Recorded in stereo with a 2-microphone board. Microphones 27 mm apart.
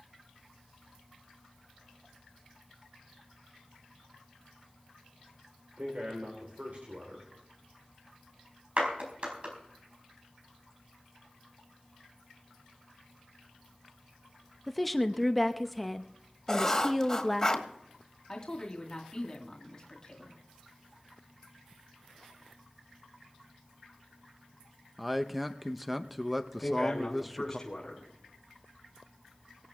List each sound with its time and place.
5.8 s a man speaking: 60° right (ahead or behind), 3.5 m
8.8 s a clap: 50° right (ahead or behind), 4.5 m
14.7 s a woman speaking: 5° left (ahead or behind), 0.7 m
16.5 s writing: 20° left (ahead or behind), 1.5 m
18.3 s a woman speaking: 25° left (ahead or behind), 2 m
25.0 s a man speaking: 5° right (ahead or behind), 0.7 m
26.6 s a man speaking: 15° left (ahead or behind), 6 m